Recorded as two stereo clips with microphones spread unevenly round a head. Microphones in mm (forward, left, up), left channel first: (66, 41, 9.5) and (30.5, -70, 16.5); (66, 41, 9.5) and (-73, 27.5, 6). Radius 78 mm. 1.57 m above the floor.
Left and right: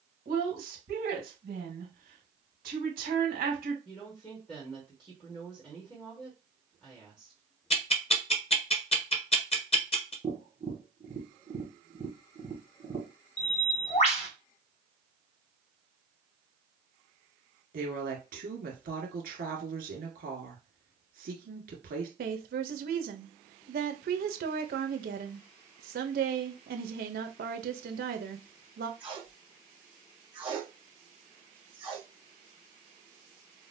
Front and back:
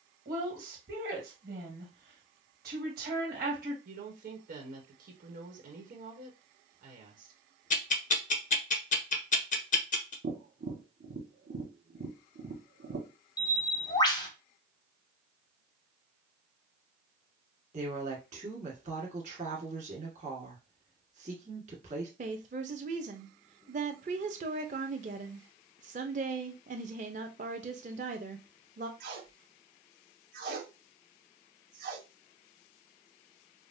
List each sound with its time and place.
0.2 s a woman speaking: 135° right, 1.7 m
3.9 s a woman speaking: 160° left, 1.2 m
7.7 s ticking: 35° left, 1.0 m
10.2 s tapping: 160° right, 0.9 m
13.4 s a bird: 60° left, 1.0 m
17.7 s a woman speaking: 120° right, 1.6 m
22.2 s a woman speaking: 125° right, 0.7 m
29.0 s tape being pulled: 170° left, 1.2 m